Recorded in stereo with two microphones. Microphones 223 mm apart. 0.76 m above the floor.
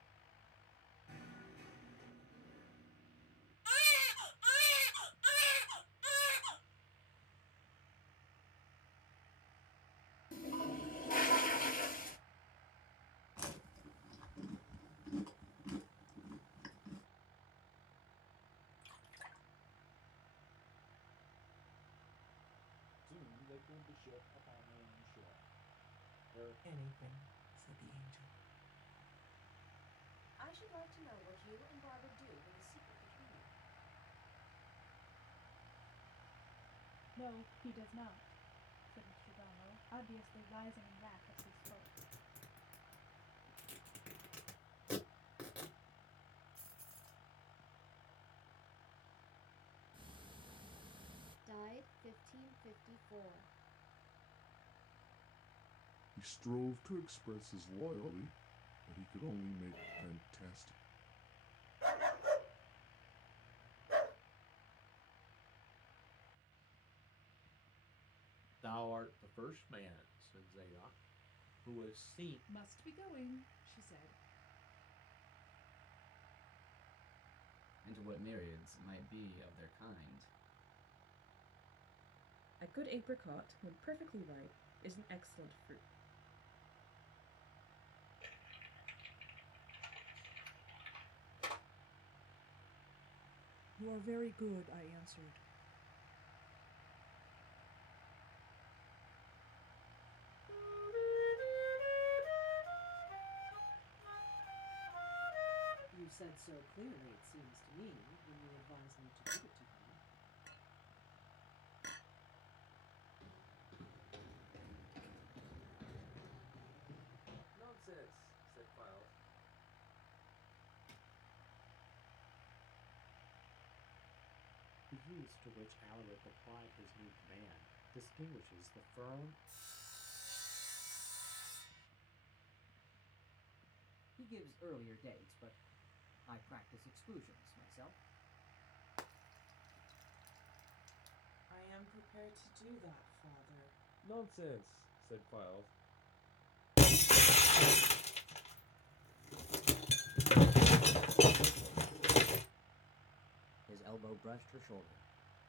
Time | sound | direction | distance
1.1 | knocking | 50° right (ahead or behind) | 1.3 m
3.6 | a baby crying | 30° left (ahead or behind) | 1.2 m
10.3 | a toilet flushing | 40° left (ahead or behind) | 0.7 m
13.4 | chewing | 15° right (ahead or behind) | 2.5 m
18.8 | dripping | 20° right (ahead or behind) | 2 m
23.1 | a man speaking | 25° right (ahead or behind) | 1.4 m
26.6 | a woman speaking | 40° right (ahead or behind) | 1.9 m
30.4 | a woman speaking | 15° left (ahead or behind) | 2 m
37.2 | a woman speaking | 15° left (ahead or behind) | 0.9 m
41.4 | tearing paper | 5° right (ahead or behind) | 1.9 m
46.5 | keys jangling | 75° right (ahead or behind) | 1.6 m
49.9 | ticking | 20° right (ahead or behind) | 0.6 m
51.5 | a woman speaking | 35° right (ahead or behind) | 0.8 m
56.2 | a man speaking | centre (ahead or behind) | 0.5 m
59.7 | a cat meowing | 30° left (ahead or behind) | 1.0 m
61.8 | a dog barking | 70° right (ahead or behind) | 1.3 m
68.6 | a man speaking | 5° left (ahead or behind) | 1.1 m
72.5 | a woman speaking | 35° left (ahead or behind) | 0.8 m
77.8 | a man speaking | 15° right (ahead or behind) | 2.5 m
82.6 | a woman speaking | 55° right (ahead or behind) | 0.9 m
88.2 | typing on a keyboard | 20° right (ahead or behind) | 2.5 m
93.8 | a woman speaking | 40° right (ahead or behind) | 0.5 m
100.5 | a flute | 60° left (ahead or behind) | 1.8 m
105.9 | a woman speaking | 35° left (ahead or behind) | 1.3 m
109.3 | a clink | 50° right (ahead or behind) | 0.6 m
113.2 | footsteps | 60° right (ahead or behind) | 1.8 m
117.5 | a man speaking | 15° right (ahead or behind) | 2 m
120.9 | a drawer | 30° left (ahead or behind) | 1.5 m
124.9 | a man speaking | 10° right (ahead or behind) | 0.9 m
129.5 | sawing | 20° right (ahead or behind) | 1.6 m
134.2 | a man speaking | 15° left (ahead or behind) | 1.1 m
139.0 | frying | 20° right (ahead or behind) | 0.7 m
141.5 | a woman speaking | 50° right (ahead or behind) | 1.5 m
144.0 | a man speaking | 30° left (ahead or behind) | 0.6 m
146.8 | breaking glass | 30° left (ahead or behind) | 0.6 m
153.7 | a man speaking | 15° right (ahead or behind) | 0.6 m